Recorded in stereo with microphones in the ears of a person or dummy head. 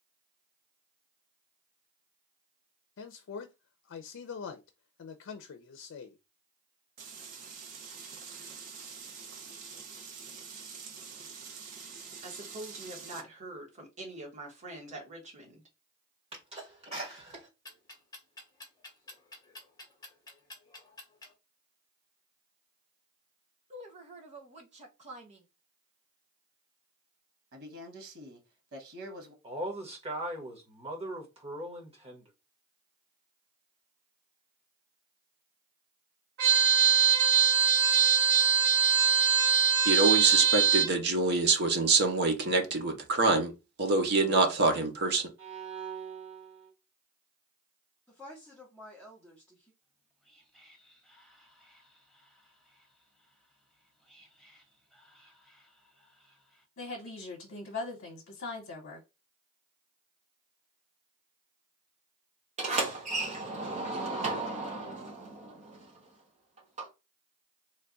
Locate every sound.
3.0 s a man speaking: 75° left (ahead or behind), 0.5 m
7.0 s frying: 55° right (ahead or behind), 1.0 m
12.2 s a woman speaking: 40° right (ahead or behind), 1.3 m
16.3 s a sneeze: 35° right (ahead or behind), 1.4 m
17.6 s ticking: 20° left (ahead or behind), 1.1 m
23.7 s a woman speaking: 40° right (ahead or behind), 0.7 m
27.5 s a man speaking: 70° right (ahead or behind), 1.2 m
29.4 s a man speaking: 35° right (ahead or behind), 1.3 m
36.4 s a trumpet: 65° right (ahead or behind), 2 m
39.9 s a man speaking: 50° right (ahead or behind), 0.8 m
45.4 s a violin: 65° right (ahead or behind), 2.5 m
48.1 s a woman speaking: 10° right (ahead or behind), 0.9 m
49.8 s whispering: centre (ahead or behind), 1.1 m
56.8 s a woman speaking: 60° left (ahead or behind), 0.9 m
62.6 s a sliding door: 40° right (ahead or behind), 0.9 m